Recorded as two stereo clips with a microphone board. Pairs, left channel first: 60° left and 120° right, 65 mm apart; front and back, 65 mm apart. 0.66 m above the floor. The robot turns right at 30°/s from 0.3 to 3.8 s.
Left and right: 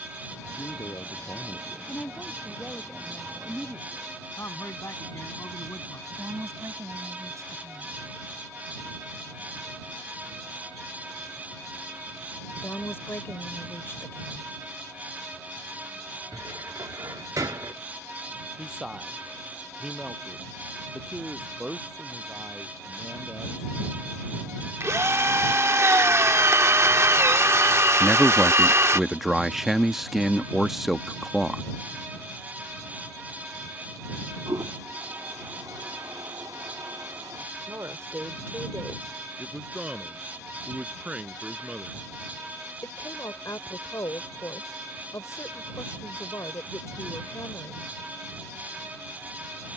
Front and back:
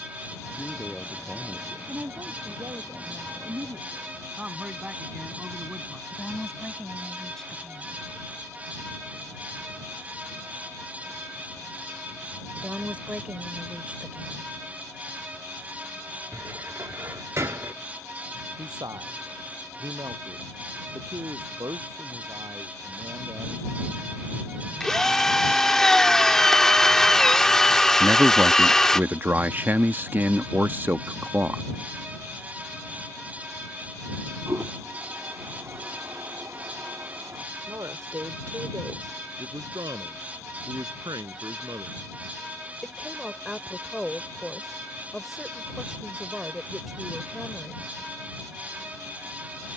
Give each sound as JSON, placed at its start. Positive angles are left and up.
{"t": 0.6, "sound": "a man speaking", "azimuth_deg": 80}
{"t": 1.9, "sound": "a woman speaking", "azimuth_deg": 120}
{"t": 4.4, "sound": "a man speaking", "azimuth_deg": 105}
{"t": 6.1, "sound": "a woman speaking", "azimuth_deg": -85}
{"t": 12.6, "sound": "a woman speaking", "azimuth_deg": 110}
{"t": 16.3, "sound": "a cupboard door", "azimuth_deg": -140}
{"t": 18.6, "sound": "a man speaking", "azimuth_deg": 160}
{"t": 24.8, "sound": "a drill", "azimuth_deg": -85}
{"t": 28.0, "sound": "a man speaking", "azimuth_deg": 155}
{"t": 34.5, "sound": "a toilet flushing", "azimuth_deg": -135}
{"t": 37.7, "sound": "a woman speaking", "azimuth_deg": -155}
{"t": 39.4, "sound": "a man speaking", "azimuth_deg": 170}
{"t": 42.8, "sound": "a woman speaking", "azimuth_deg": 90}